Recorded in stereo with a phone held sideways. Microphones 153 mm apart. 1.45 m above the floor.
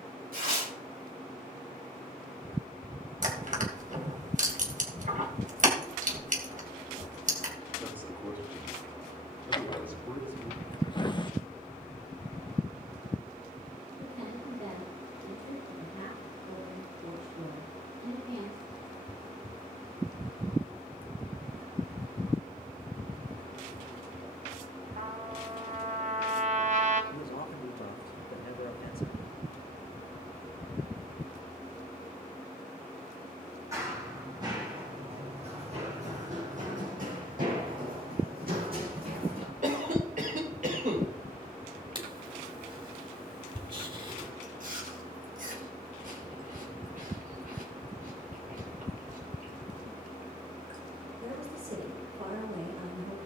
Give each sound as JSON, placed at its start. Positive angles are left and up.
{"t": 0.3, "sound": "tearing paper", "side_deg": -70, "distance_m": 5.5}
{"t": 3.2, "sound": "crushing", "side_deg": -55, "distance_m": 2.5}
{"t": 7.8, "sound": "a man speaking", "side_deg": -15, "distance_m": 3.5}
{"t": 9.5, "sound": "a drawer", "side_deg": 30, "distance_m": 0.7}
{"t": 14.0, "sound": "a woman speaking", "side_deg": -55, "distance_m": 4.5}
{"t": 18.7, "sound": "footsteps", "side_deg": -35, "distance_m": 3.0}
{"t": 25.0, "sound": "a trumpet", "side_deg": -55, "distance_m": 1.5}
{"t": 27.1, "sound": "a man speaking", "side_deg": 80, "distance_m": 1.5}
{"t": 33.7, "sound": "running footsteps", "side_deg": -20, "distance_m": 5.0}
{"t": 39.6, "sound": "a cough", "side_deg": -60, "distance_m": 4.0}
{"t": 42.0, "sound": "writing", "side_deg": -30, "distance_m": 2.5}
{"t": 44.4, "sound": "chewing", "side_deg": -65, "distance_m": 3.0}
{"t": 51.2, "sound": "a woman speaking", "side_deg": -45, "distance_m": 5.0}